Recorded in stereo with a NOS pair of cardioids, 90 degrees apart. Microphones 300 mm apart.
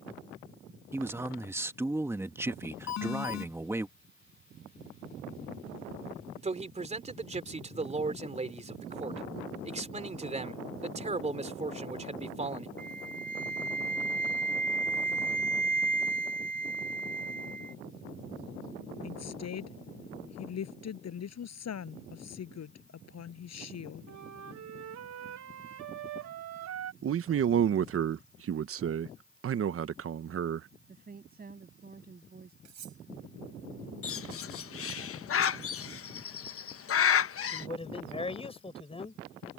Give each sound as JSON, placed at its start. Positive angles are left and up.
{"t": 0.9, "sound": "a man speaking", "azimuth_deg": -10}
{"t": 2.9, "sound": "an alarm", "azimuth_deg": 65}
{"t": 6.4, "sound": "a man speaking", "azimuth_deg": -20}
{"t": 12.8, "sound": "a flute", "azimuth_deg": -30}
{"t": 19.0, "sound": "a woman speaking", "azimuth_deg": 60}
{"t": 24.1, "sound": "a flute", "azimuth_deg": -65}
{"t": 27.0, "sound": "a man speaking", "azimuth_deg": -45}
{"t": 30.9, "sound": "a woman speaking", "azimuth_deg": -30}
{"t": 32.6, "sound": "cutlery clinking", "azimuth_deg": -65}
{"t": 34.0, "sound": "a bird", "azimuth_deg": 50}
{"t": 37.5, "sound": "a man speaking", "azimuth_deg": 20}